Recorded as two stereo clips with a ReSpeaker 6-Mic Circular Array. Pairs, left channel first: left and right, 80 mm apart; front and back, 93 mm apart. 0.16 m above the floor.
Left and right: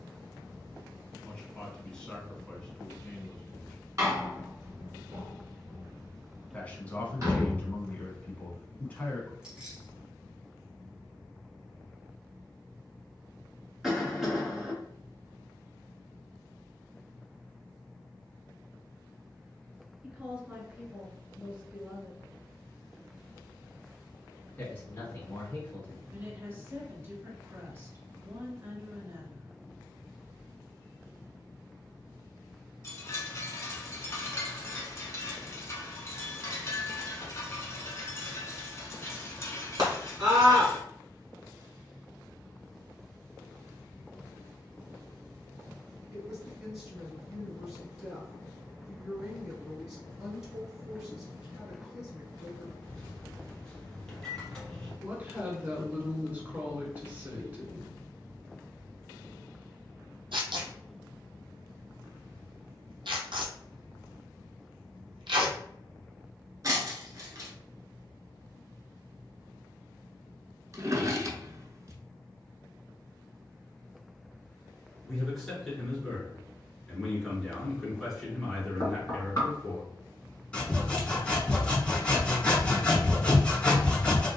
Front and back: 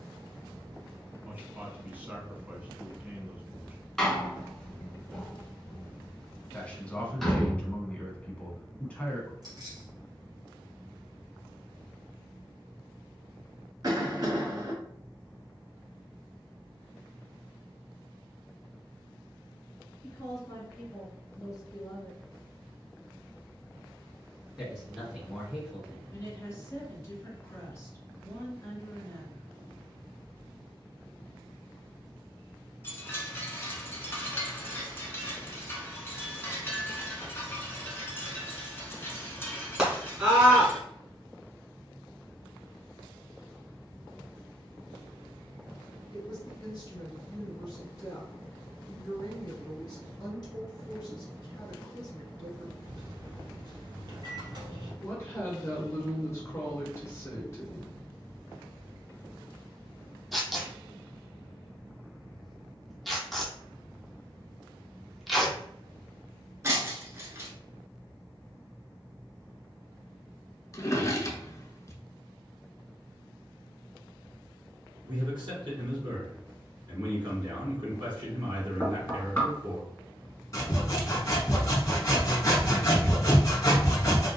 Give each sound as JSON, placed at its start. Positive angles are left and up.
{"t": 1.2, "sound": "a man speaking", "azimuth_deg": 155, "distance_m": 1.1}
{"t": 4.0, "sound": "a door slam", "azimuth_deg": -85, "distance_m": 1.3}
{"t": 6.5, "sound": "a man speaking", "azimuth_deg": 55, "distance_m": 1.0}
{"t": 9.4, "sound": "keys jangling", "azimuth_deg": -165, "distance_m": 1.4}
{"t": 13.8, "sound": "a cough", "azimuth_deg": -175, "distance_m": 1.8}
{"t": 20.0, "sound": "a woman speaking", "azimuth_deg": -20, "distance_m": 1.5}
{"t": 24.6, "sound": "a man speaking", "azimuth_deg": 100, "distance_m": 1.2}
{"t": 26.1, "sound": "a woman speaking", "azimuth_deg": -35, "distance_m": 1.8}
{"t": 32.8, "sound": "a chime", "azimuth_deg": 55, "distance_m": 0.8}
{"t": 39.8, "sound": "a scream", "azimuth_deg": -110, "distance_m": 1.4}
{"t": 46.1, "sound": "a woman speaking", "azimuth_deg": -20, "distance_m": 1.5}
{"t": 52.8, "sound": "a microwave", "azimuth_deg": 170, "distance_m": 1.3}
{"t": 55.0, "sound": "a woman speaking", "azimuth_deg": -35, "distance_m": 1.5}
{"t": 60.3, "sound": "tearing paper", "azimuth_deg": -90, "distance_m": 0.9}
{"t": 66.6, "sound": "breaking glass", "azimuth_deg": -125, "distance_m": 1.0}
{"t": 70.7, "sound": "a drawer", "azimuth_deg": -50, "distance_m": 0.6}
{"t": 75.0, "sound": "a man speaking", "azimuth_deg": 175, "distance_m": 2.0}
{"t": 78.8, "sound": "knocking", "azimuth_deg": 60, "distance_m": 1.7}
{"t": 80.5, "sound": "sawing", "azimuth_deg": 25, "distance_m": 1.2}